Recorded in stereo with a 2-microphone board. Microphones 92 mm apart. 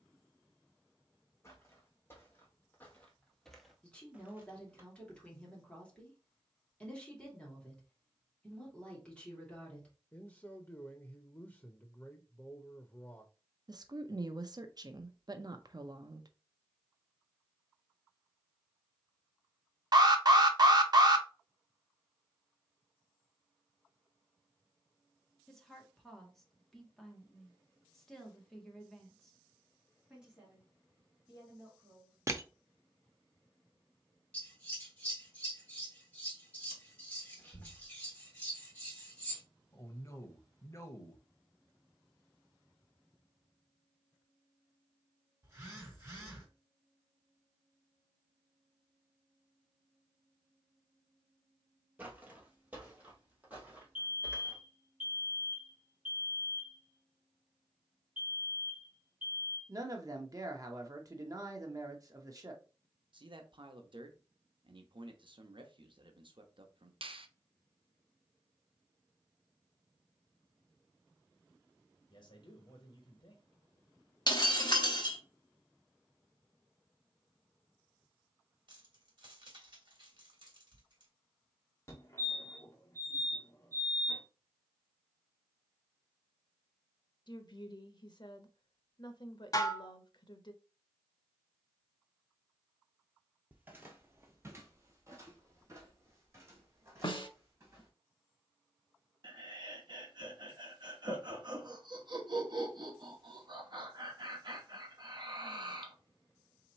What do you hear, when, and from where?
1.4 s footsteps: 25° left (ahead or behind), 2.5 m; by 4.8 s 30° right (ahead or behind), 1.1 m
3.8 s a woman speaking: 10° left (ahead or behind), 2 m
10.1 s a man speaking: 25° left (ahead or behind), 0.6 m
13.7 s a woman speaking: 45° right (ahead or behind), 0.5 m
19.9 s an alarm: 45° right (ahead or behind), 0.7 m
25.5 s a woman speaking: 5° left (ahead or behind), 1.3 m
30.1 s a woman speaking: 10° right (ahead or behind), 2.5 m
32.3 s crushing: 35° right (ahead or behind), 0.6 m
34.3 s scissors: 15° left (ahead or behind), 2.5 m
39.7 s a man speaking: 30° left (ahead or behind), 1.0 m
45.4 s a phone buzzing: 25° right (ahead or behind), 3 m
52.0 s footsteps: 20° right (ahead or behind), 1.3 m; by 54.6 s 15° right (ahead or behind), 2.5 m
54.0 s a fire alarm: 20° right (ahead or behind), 2.5 m
59.7 s a man speaking: 40° right (ahead or behind), 0.9 m
63.1 s a man speaking: 60° right (ahead or behind), 0.8 m
67.0 s a finger snap: 75° right (ahead or behind), 0.5 m
72.1 s a man speaking: 55° left (ahead or behind), 1.3 m
74.3 s breaking glass: 50° left (ahead or behind), 1.0 m
78.7 s keys jangling: 55° right (ahead or behind), 1.5 m
81.9 s a fire alarm: 30° left (ahead or behind), 1.5 m
87.3 s a woman speaking: 55° left (ahead or behind), 0.7 m
89.5 s dishes clattering: 40° left (ahead or behind), 0.5 m
93.5 s footsteps: 20° right (ahead or behind), 0.9 m; by 97.9 s 30° right (ahead or behind), 2.5 m
97.0 s a snare drum: 60° left (ahead or behind), 0.7 m
99.2 s laughter: 50° right (ahead or behind), 1.1 m